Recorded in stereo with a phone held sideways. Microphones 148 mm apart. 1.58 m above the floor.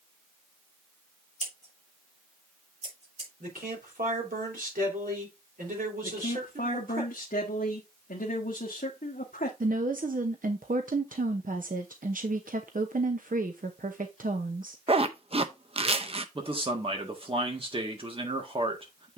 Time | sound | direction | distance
1.4 | scissors | 50° right (ahead or behind) | 3.5 m
3.4 | a man speaking | 65° right (ahead or behind) | 3.5 m
6.0 | a man speaking | 65° left (ahead or behind) | 1.3 m
9.6 | a woman speaking | 65° right (ahead or behind) | 0.8 m
14.9 | a zipper | 40° right (ahead or behind) | 0.7 m
16.4 | a man speaking | 35° right (ahead or behind) | 1.8 m